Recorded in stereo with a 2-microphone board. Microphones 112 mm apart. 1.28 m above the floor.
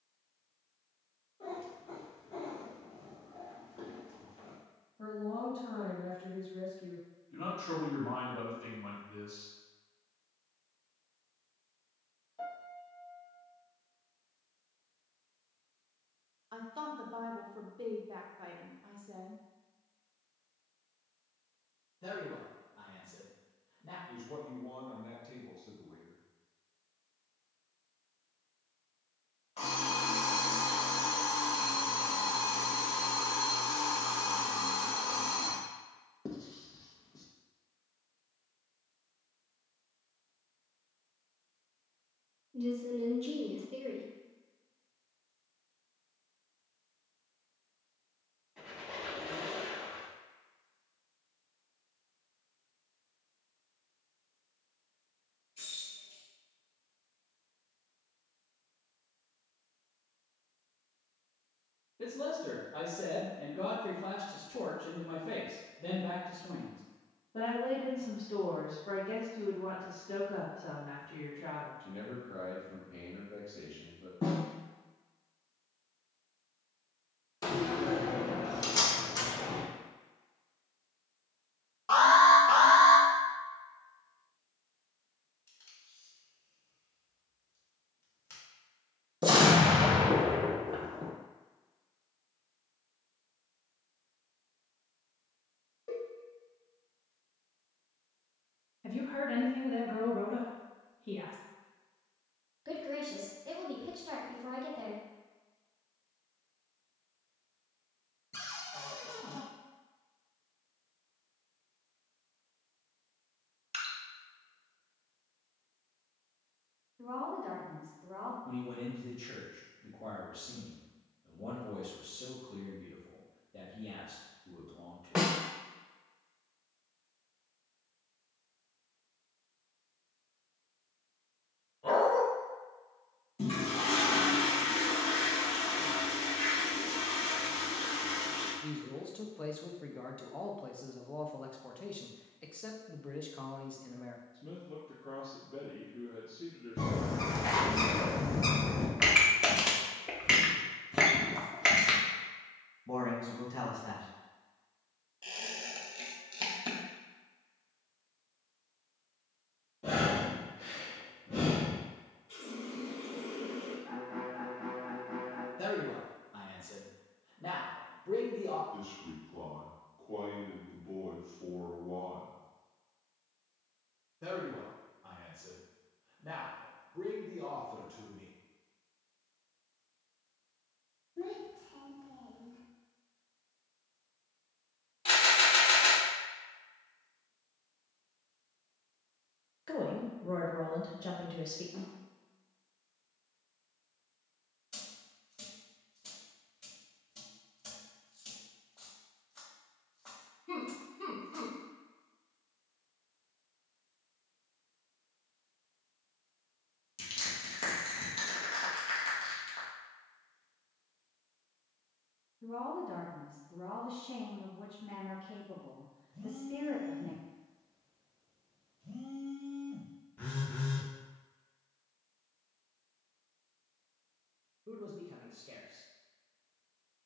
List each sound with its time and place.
1.4 s a cat meowing: 55° left (ahead or behind), 1.3 m
5.0 s a woman speaking: 65° left (ahead or behind), 1.8 m
7.3 s a man speaking: 80° left, 1.9 m
12.4 s a piano: 45° left (ahead or behind), 0.9 m
16.5 s a woman speaking: 45° right (ahead or behind), 0.6 m
22.0 s a man speaking: 60° left (ahead or behind), 1.7 m
24.1 s a man speaking: 40° left (ahead or behind), 1.0 m
29.6 s an alarm clock: 75° left (ahead or behind), 1.3 m
36.2 s writing: 30° left (ahead or behind), 0.6 m
42.5 s a woman speaking: 70° right (ahead or behind), 0.6 m
48.6 s a squeak: 5° right (ahead or behind), 1.0 m
55.6 s keys jangling: 70° left (ahead or behind), 1.6 m
62.0 s a man speaking: 80° left, 1.2 m
67.3 s a woman speaking: 80° left, 1.3 m
71.8 s a man speaking: 80° left, 1.3 m
74.2 s a snare drum: 55° left (ahead or behind), 1.7 m
77.4 s a door slam: 35° left (ahead or behind), 0.7 m
81.9 s an alarm: 40° left (ahead or behind), 1.3 m
85.5 s tape being pulled: 25° left (ahead or behind), 1.1 m
89.2 s an explosion: 45° right (ahead or behind), 0.6 m
95.9 s a cowbell: 35° left (ahead or behind), 1.0 m
98.8 s a woman speaking: 80° left, 1.0 m
102.7 s a woman speaking: 40° right (ahead or behind), 0.9 m
108.3 s a cupboard door: 25° left (ahead or behind), 0.5 m
113.7 s dripping: 70° right (ahead or behind), 0.8 m
117.0 s a woman speaking: 20° right (ahead or behind), 0.8 m
118.5 s a man speaking: 80° left, 1.3 m
125.2 s a snare drum: 5° right (ahead or behind), 1.2 m
131.8 s a dog barking: 60° left (ahead or behind), 1.8 m
133.4 s a toilet flushing: 65° left (ahead or behind), 1.2 m
138.6 s a man speaking: 10° left (ahead or behind), 0.5 m
144.3 s a man speaking: 55° left (ahead or behind), 1.9 m
146.8 s a bird: 35° left (ahead or behind), 0.6 m
149.0 s a pop: 5° right (ahead or behind), 0.6 m
152.9 s a man speaking: 35° left (ahead or behind), 1.1 m
155.2 s a squeak: 45° right (ahead or behind), 0.6 m
159.8 s breathing: 80° left, 1.7 m
162.3 s a running tap: 70° left (ahead or behind), 1.3 m
163.8 s a violin: centre (ahead or behind), 1.0 m
165.6 s a man speaking: 50° left (ahead or behind), 1.2 m
168.7 s a man speaking: 85° left, 1.8 m
174.2 s a man speaking: 25° right (ahead or behind), 1.0 m
181.2 s a child speaking: 30° left (ahead or behind), 0.8 m
185.1 s a camera shutter: 55° left (ahead or behind), 1.0 m
189.7 s a woman speaking: 40° left (ahead or behind), 0.9 m
191.7 s a snare drum: centre (ahead or behind), 1.1 m
194.7 s a dropped coin: 5° left (ahead or behind), 1.1 m
200.5 s laughter: 75° left (ahead or behind), 1.7 m
207.0 s crushing: 55° left (ahead or behind), 0.9 m
212.4 s a woman speaking: 55° left (ahead or behind), 1.5 m
216.1 s a phone buzzing: 45° right (ahead or behind), 0.8 m
220.2 s a phone buzzing: 15° left (ahead or behind), 0.8 m
224.7 s a man speaking: 75° right (ahead or behind), 0.6 m